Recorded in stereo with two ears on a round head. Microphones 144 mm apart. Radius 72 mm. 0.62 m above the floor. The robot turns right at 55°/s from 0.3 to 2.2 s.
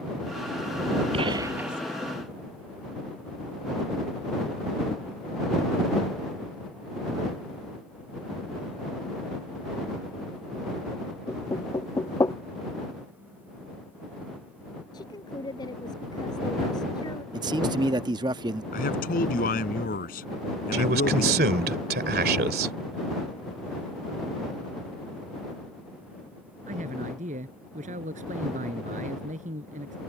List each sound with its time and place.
1.1 s a gunshot: 35° right; by 2.0 s 10° left
11.3 s knocking: 20° left (ahead or behind)
14.9 s a woman speaking: 25° left (ahead or behind)
17.3 s a man speaking: 25° right (ahead or behind)
18.7 s a man speaking: 60° left (ahead or behind)
20.7 s a man speaking: 65° right (ahead or behind)
26.7 s a man speaking: 50° right (ahead or behind)